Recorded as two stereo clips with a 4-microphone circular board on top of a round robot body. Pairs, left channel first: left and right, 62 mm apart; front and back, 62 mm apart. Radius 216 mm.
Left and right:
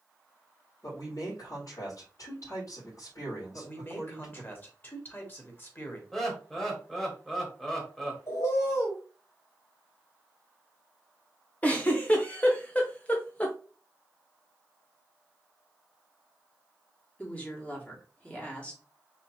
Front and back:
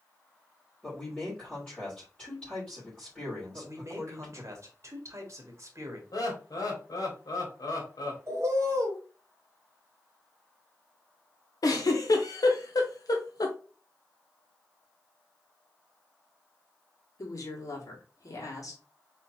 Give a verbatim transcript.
But we may contrast two types of experience. But we may contrast two types of experience. Ah, ah, ah, ah, ah, ah. Ooh. Who was your lover? He asked.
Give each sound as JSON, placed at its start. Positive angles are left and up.
{"t": 0.8, "sound": "a man speaking", "azimuth_deg": 75, "distance_m": 3.0}
{"t": 3.5, "sound": "a man speaking", "azimuth_deg": 145, "distance_m": 1.8}
{"t": 6.1, "sound": "laughter", "azimuth_deg": 5, "distance_m": 2.0}
{"t": 8.3, "sound": "a bird", "azimuth_deg": 135, "distance_m": 0.8}
{"t": 11.6, "sound": "a giggle", "azimuth_deg": 20, "distance_m": 0.7}
{"t": 17.2, "sound": "a woman speaking", "azimuth_deg": 20, "distance_m": 2.5}